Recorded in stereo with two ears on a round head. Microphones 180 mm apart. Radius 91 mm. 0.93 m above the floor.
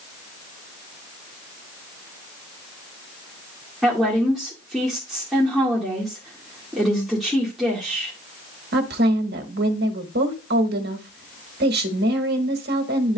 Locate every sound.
3.8 s a woman speaking: centre (ahead or behind), 2 m
8.7 s a woman speaking: 55° right (ahead or behind), 1.3 m